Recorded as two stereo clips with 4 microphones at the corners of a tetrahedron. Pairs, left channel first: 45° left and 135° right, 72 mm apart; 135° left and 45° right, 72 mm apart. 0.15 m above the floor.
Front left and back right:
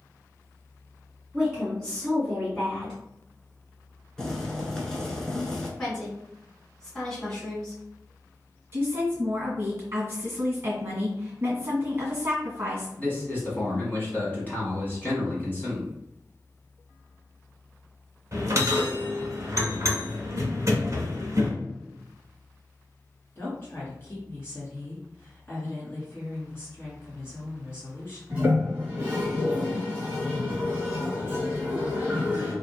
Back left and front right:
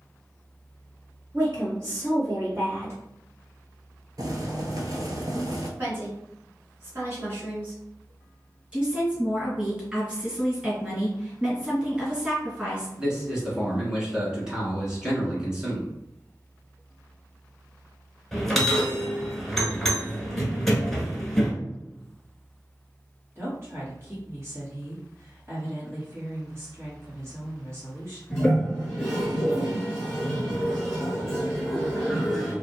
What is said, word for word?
Wickham, so very bad. Twenty. Spanish mushrooms. Two cents more a week out of Cicely's egg money meant something of a sacrifice. This is the form in which the tutao is generally consumed. Don't try to keep me, said he, evidently fearing the strength of his own resolution.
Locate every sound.
1.3 s a woman speaking: 35° right, 1.9 m
4.2 s boiling: 35° right, 0.8 m
5.8 s a woman speaking: 30° right, 1.7 m
8.7 s a woman speaking: 110° right, 1.9 m
13.0 s a man speaking: 20° left, 1.3 m
18.3 s a bell: 140° right, 0.9 m
23.4 s a woman speaking: 5° right, 1.8 m
28.3 s a toilet flushing: 140° right, 1.5 m